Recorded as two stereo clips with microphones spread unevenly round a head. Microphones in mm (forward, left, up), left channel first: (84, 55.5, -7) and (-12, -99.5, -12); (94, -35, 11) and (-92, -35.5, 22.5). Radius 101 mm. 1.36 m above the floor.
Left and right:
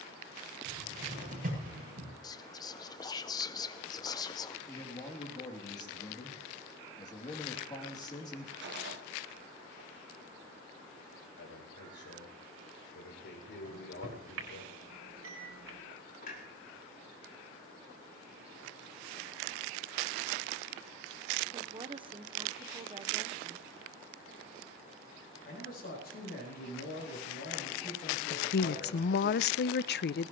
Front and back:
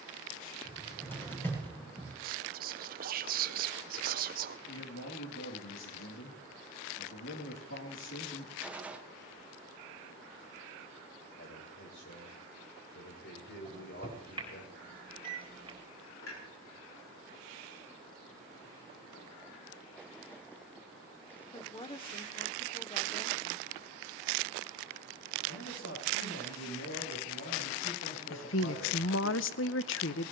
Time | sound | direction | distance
0.7 | a cupboard door | 80° right | 8 m
2.2 | whispering | 130° left | 0.5 m
4.7 | a man speaking | 10° right | 3 m
8.6 | a gunshot | 95° right | 1.6 m
11.4 | a man speaking | 35° left | 6 m
13.7 | a microwave | 115° right | 4 m
16.2 | a clunk | 15° left | 5 m
21.5 | a woman speaking | 60° right | 1.1 m
25.4 | a man speaking | 20° left | 10 m
28.3 | a woman speaking | 30° left | 0.6 m